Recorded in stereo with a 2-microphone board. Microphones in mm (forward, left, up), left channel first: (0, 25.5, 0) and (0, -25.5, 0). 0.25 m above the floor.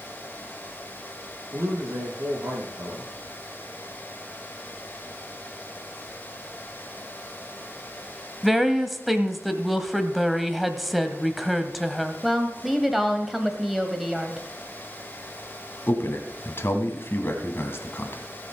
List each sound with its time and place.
1.5 s a man speaking: 70° right (ahead or behind), 3.5 m
8.4 s a woman speaking: centre (ahead or behind), 1.2 m
12.2 s a woman speaking: 5° right (ahead or behind), 1.1 m
15.9 s a man speaking: 45° left (ahead or behind), 2 m